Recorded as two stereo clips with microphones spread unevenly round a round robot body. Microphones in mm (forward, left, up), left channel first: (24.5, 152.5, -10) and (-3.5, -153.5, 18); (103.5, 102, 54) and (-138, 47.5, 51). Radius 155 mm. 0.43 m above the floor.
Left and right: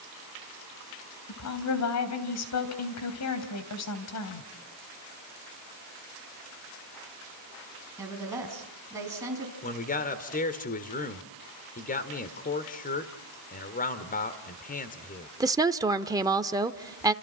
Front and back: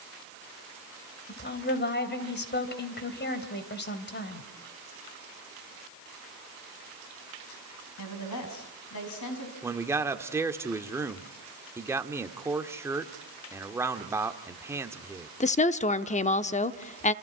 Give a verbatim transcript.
Upon reviving, he spoke incoherently for some time. Nevertheless, they sent it. When we got upstairs to his room, he got me a coarse shirt and a roundabout and pants of his. The snowstorm came also, and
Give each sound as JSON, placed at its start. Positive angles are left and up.
{"t": 1.3, "sound": "a woman speaking", "azimuth_deg": 55, "distance_m": 3.0}
{"t": 8.0, "sound": "a woman speaking", "azimuth_deg": -15, "distance_m": 5.0}
{"t": 9.6, "sound": "a man speaking", "azimuth_deg": 120, "distance_m": 1.5}
{"t": 15.4, "sound": "a woman speaking", "azimuth_deg": -15, "distance_m": 0.8}